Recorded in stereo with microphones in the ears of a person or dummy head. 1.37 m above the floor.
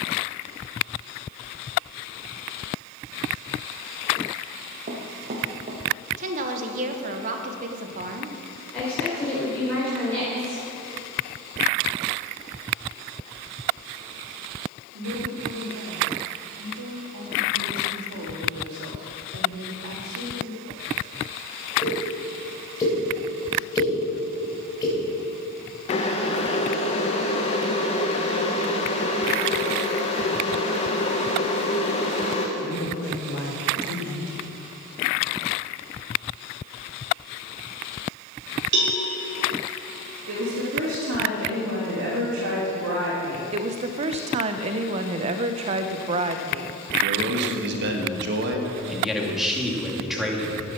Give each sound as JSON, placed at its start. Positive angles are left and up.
{"t": 4.9, "sound": "running footsteps", "side_deg": -45, "distance_m": 1.9}
{"t": 6.2, "sound": "a woman speaking", "side_deg": -45, "distance_m": 1.3}
{"t": 8.7, "sound": "a woman speaking", "side_deg": 10, "distance_m": 5.0}
{"t": 14.9, "sound": "a woman speaking", "side_deg": -85, "distance_m": 3.0}
{"t": 21.8, "sound": "a pop", "side_deg": 25, "distance_m": 4.0}
{"t": 25.9, "sound": "boiling", "side_deg": 30, "distance_m": 0.9}
{"t": 32.6, "sound": "a man speaking", "side_deg": 75, "distance_m": 2.5}
{"t": 38.7, "sound": "a cowbell", "side_deg": -70, "distance_m": 4.0}
{"t": 40.3, "sound": "a woman speaking", "side_deg": -65, "distance_m": 3.0}
{"t": 43.5, "sound": "a woman speaking", "side_deg": -35, "distance_m": 0.8}
{"t": 47.0, "sound": "a man speaking", "side_deg": -65, "distance_m": 1.7}
{"t": 48.9, "sound": "a man speaking", "side_deg": -5, "distance_m": 2.5}